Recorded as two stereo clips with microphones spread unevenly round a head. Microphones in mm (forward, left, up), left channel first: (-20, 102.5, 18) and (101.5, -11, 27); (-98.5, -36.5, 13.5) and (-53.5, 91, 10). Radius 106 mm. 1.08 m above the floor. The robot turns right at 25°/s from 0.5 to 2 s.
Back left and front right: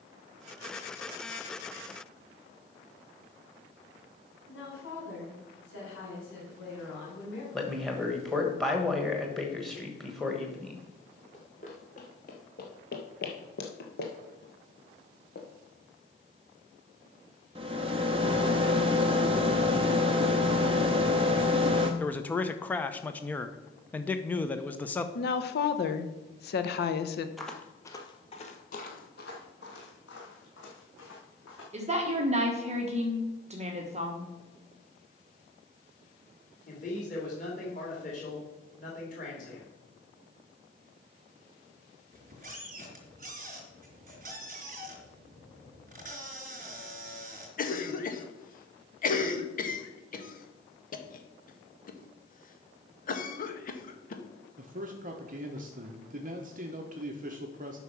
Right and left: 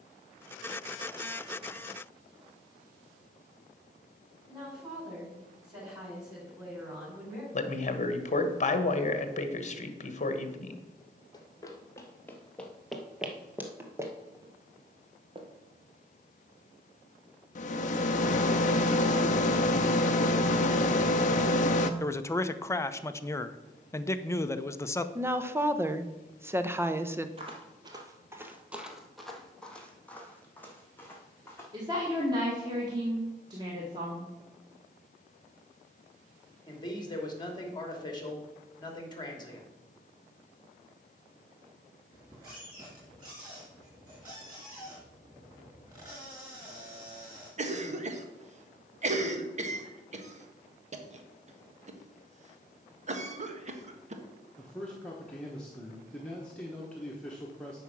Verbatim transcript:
Now, father, said Hyacinth later on, when Mary... Let me have a report by wire at Baker Street before evening. There was a terrific crash much nearer, and Dick knew that it was the sub... Now, father, said Hyacinth. Is that your knife, Harry King? Demanded Thumb. In these there was nothing artificial, nothing transient. The first propagandist then did not stand up to the official press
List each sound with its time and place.
4.5 s a woman speaking: 135° left, 5.5 m
7.5 s a man speaking: 135° right, 1.3 m
11.3 s running footsteps: 165° right, 1.7 m; by 15.5 s 115° left, 2 m
17.6 s a rattle: 100° right, 0.6 m
22.0 s a man speaking: 160° right, 0.6 m
25.1 s a woman speaking: 145° left, 0.9 m
27.4 s footsteps: 45° left, 1.3 m; by 31.6 s straight behind, 3.5 m
31.7 s a woman speaking: 5° left, 1.3 m
36.7 s a man speaking: 170° right, 3 m
42.1 s a squeak: 5° right, 3 m
47.6 s a cough: 105° left, 1.6 m
54.6 s a man speaking: 25° right, 0.9 m